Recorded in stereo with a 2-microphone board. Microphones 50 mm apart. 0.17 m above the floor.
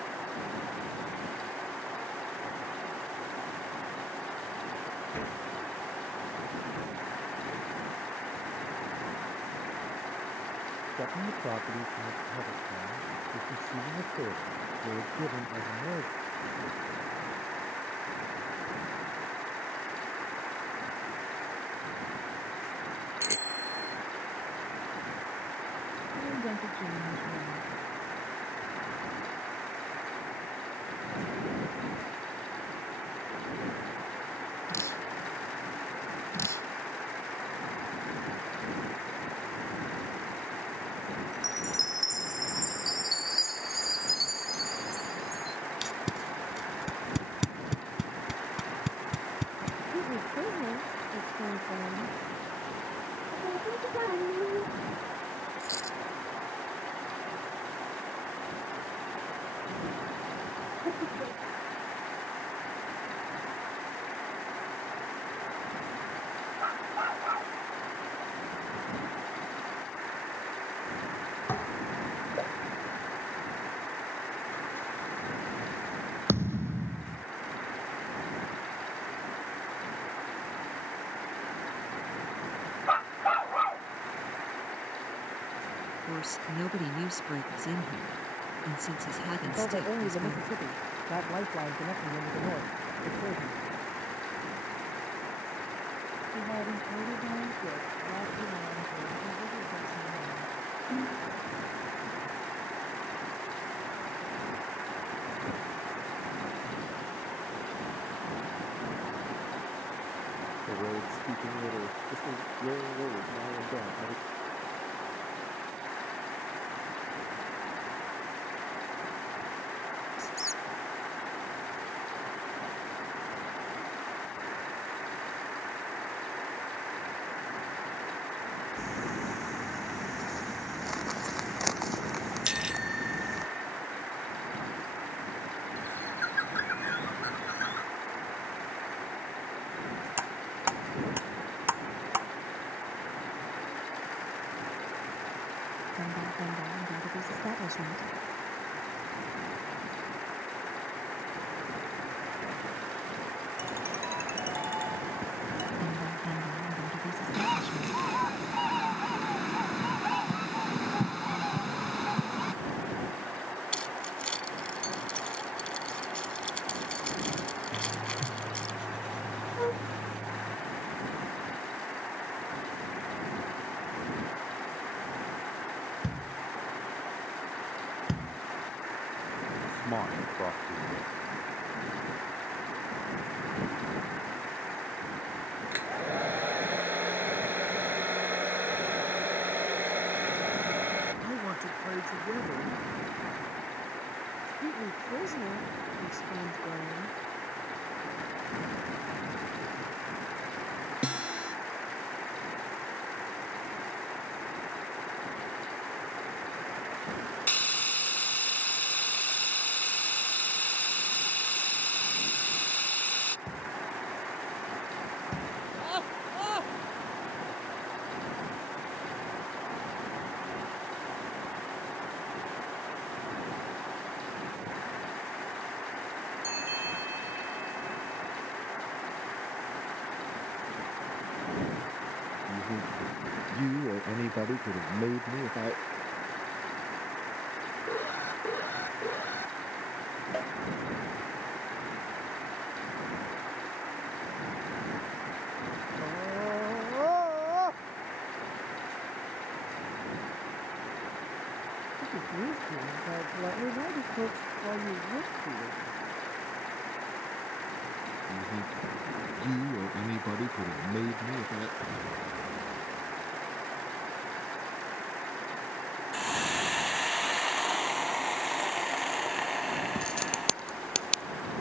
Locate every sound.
5.1 s a sliding door: 50° left (ahead or behind)
10.9 s a man speaking: 75° right (ahead or behind)
23.2 s a bicycle bell: 65° right (ahead or behind)
26.2 s a woman speaking: 30° left (ahead or behind)
34.7 s dripping: 60° left (ahead or behind)
41.3 s a chime: 5° right (ahead or behind)
45.8 s tape being pulled: 10° right (ahead or behind)
49.9 s a woman speaking: 40° right (ahead or behind)
53.3 s singing: 75° right (ahead or behind)
55.6 s a dropped coin: 75° left (ahead or behind)
60.7 s laughter: 85° right
66.6 s a dog barking: 55° right (ahead or behind)
71.5 s dishes clattering: 45° left (ahead or behind)
76.3 s a thud: 55° right (ahead or behind)
82.9 s a dog barking: 25° left (ahead or behind)
86.1 s a woman speaking: 5° right (ahead or behind)
89.4 s a man speaking: 40° left (ahead or behind)
96.3 s a woman speaking: 50° left (ahead or behind)
100.9 s hammering: 20° left (ahead or behind)
110.7 s a man speaking: centre (ahead or behind)
120.2 s a squeak: 80° left
128.8 s crumpling: centre (ahead or behind)
132.5 s a bicycle bell: 15° right (ahead or behind)
135.8 s a bird: 45° left (ahead or behind)
140.2 s cutlery clinking: 50° right (ahead or behind)
146.0 s a woman speaking: 80° right
153.6 s a ringtone: 55° right (ahead or behind)
155.8 s a woman speaking: 5° right (ahead or behind)
157.3 s a bird: centre (ahead or behind)
163.7 s keys jangling: 20° left (ahead or behind)
167.7 s writing: 15° right (ahead or behind)
169.6 s a flute: 45° left (ahead or behind)
176.0 s a thud: 10° right (ahead or behind)
179.6 s a man speaking: 35° left (ahead or behind)
185.7 s a hair dryer: 45° right (ahead or behind)
191.2 s a man speaking: 50° right (ahead or behind)
194.6 s a woman speaking: 75° left (ahead or behind)
201.0 s a guitar: 25° right (ahead or behind)
207.5 s frying: 35° left (ahead or behind)
213.5 s a thud: 5° left (ahead or behind)
215.6 s a scream: 20° right (ahead or behind)
226.4 s a bell: 55° right (ahead or behind)
232.5 s a man speaking: 35° right (ahead or behind)
237.9 s an alarm: 45° left (ahead or behind)
240.3 s a cowbell: 10° right (ahead or behind)
246.0 s a scream: 80° right
252.0 s a man speaking: 85° right
258.3 s a man speaking: 15° right (ahead or behind)
261.8 s an explosion: 55° right (ahead or behind)
266.1 s a hiss: 5° right (ahead or behind)
269.9 s a crack: 20° left (ahead or behind)